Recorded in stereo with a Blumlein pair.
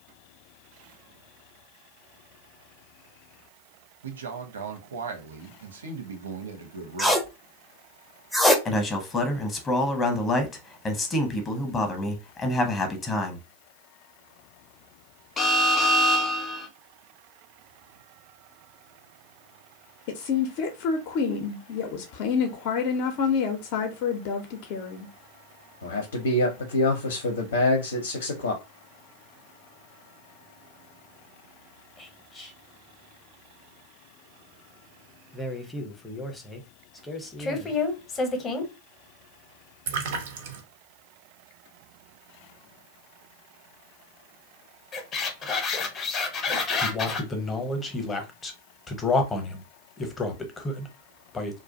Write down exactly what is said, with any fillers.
We jogged on quietly and seemed to be going at a good rate. And I shall flutter and sprawl around the light and sting people who bother me and have a happy time. It seemed fit for a queen, yet was plain and quiet enough on the outside for a dove to carry. I'll have to be up at the office for the bags at six o'clock. H. Very few for your sake. Scarcely True any. For you, says the king. He wanted the knowledge he lacked to drop on him, if drop it could, by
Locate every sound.
4.0 s a man speaking: 65° right, 0.7 m
7.0 s tape being pulled: straight ahead, 0.5 m
8.7 s a man speaking: 20° left, 0.8 m
15.4 s an alarm: 20° left, 0.5 m
20.1 s a woman speaking: 45° left, 0.5 m
25.8 s a man speaking: 65° left, 0.6 m
32.0 s whispering: 20° left, 0.7 m
35.3 s a man speaking: 5° left, 0.7 m
37.4 s a woman speaking: 20° left, 0.7 m
39.9 s a splash: 55° right, 0.5 m
44.9 s a squeak: 25° left, 0.7 m
46.8 s a man speaking: 15° left, 0.7 m